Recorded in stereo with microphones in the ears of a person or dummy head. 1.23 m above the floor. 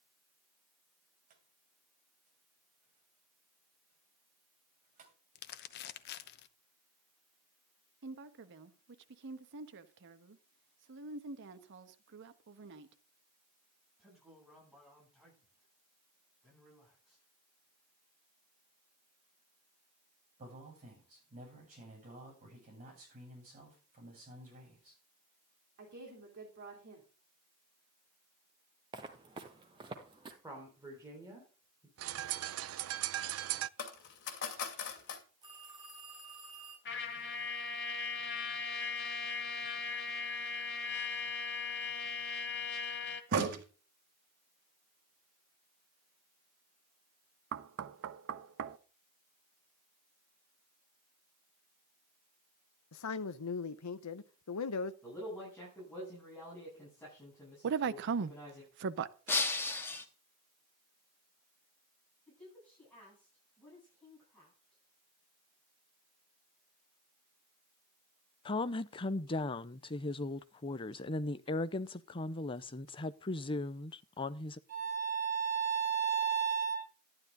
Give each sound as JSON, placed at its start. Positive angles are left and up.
{"t": 1.3, "sound": "a squeak", "side_deg": -40, "distance_m": 2.5}
{"t": 5.3, "sound": "crumpling", "side_deg": 55, "distance_m": 1.0}
{"t": 8.0, "sound": "a woman speaking", "side_deg": -60, "distance_m": 1.3}
{"t": 14.0, "sound": "a man speaking", "side_deg": -5, "distance_m": 9.0}
{"t": 20.4, "sound": "a man speaking", "side_deg": -40, "distance_m": 9.0}
{"t": 25.8, "sound": "a woman speaking", "side_deg": -60, "distance_m": 3.0}
{"t": 28.9, "sound": "footsteps", "side_deg": -25, "distance_m": 1.5}
{"t": 30.4, "sound": "a woman speaking", "side_deg": -15, "distance_m": 3.5}
{"t": 32.0, "sound": "a bird", "side_deg": -75, "distance_m": 0.5}
{"t": 33.8, "sound": "a dropped coin", "side_deg": 60, "distance_m": 2.5}
{"t": 35.4, "sound": "a phone ringing", "side_deg": -20, "distance_m": 6.0}
{"t": 36.9, "sound": "a trumpet", "side_deg": 60, "distance_m": 1.7}
{"t": 43.3, "sound": "a crack", "side_deg": -60, "distance_m": 1.8}
{"t": 47.5, "sound": "knocking", "side_deg": -70, "distance_m": 0.8}
{"t": 52.9, "sound": "a man speaking", "side_deg": 85, "distance_m": 0.6}
{"t": 55.0, "sound": "a man speaking", "side_deg": 5, "distance_m": 8.0}
{"t": 57.6, "sound": "a woman speaking", "side_deg": -60, "distance_m": 0.7}
{"t": 59.3, "sound": "breaking glass", "side_deg": 10, "distance_m": 1.3}
{"t": 62.3, "sound": "a woman speaking", "side_deg": 5, "distance_m": 9.0}
{"t": 68.5, "sound": "a woman speaking", "side_deg": 25, "distance_m": 0.5}
{"t": 74.7, "sound": "a violin", "side_deg": -55, "distance_m": 6.0}